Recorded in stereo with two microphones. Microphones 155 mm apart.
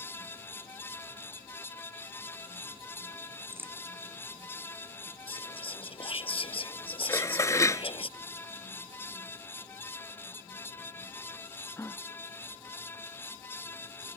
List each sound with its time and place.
3.5 s a crack: 15° right (ahead or behind)
5.3 s whispering: 40° left (ahead or behind)
7.1 s dishes clattering: 20° left (ahead or behind)
11.8 s a gasp: 15° left (ahead or behind)